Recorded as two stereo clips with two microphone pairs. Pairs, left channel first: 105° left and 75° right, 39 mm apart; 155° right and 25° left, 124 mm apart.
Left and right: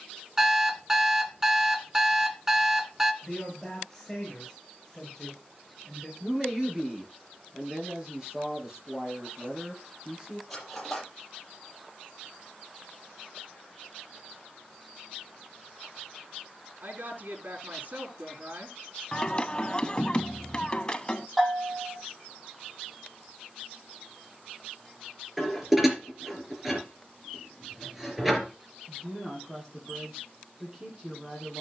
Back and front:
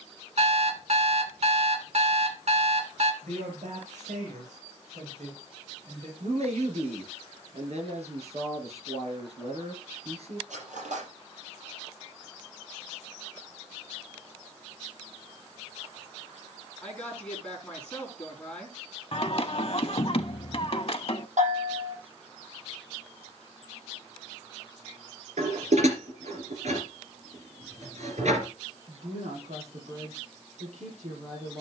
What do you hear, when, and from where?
0.4 s an alarm clock: straight ahead, 1.2 m
3.2 s a man speaking: 25° left, 5.5 m
6.2 s a man speaking: straight ahead, 4.5 m
10.5 s cutlery clinking: 15° left, 5.5 m
16.8 s a woman speaking: 75° right, 3.5 m
19.1 s singing: 170° left, 0.6 m
21.4 s a bell: 10° left, 8.5 m
25.4 s dishes clattering: 10° left, 3 m
28.9 s a woman speaking: 10° right, 8.5 m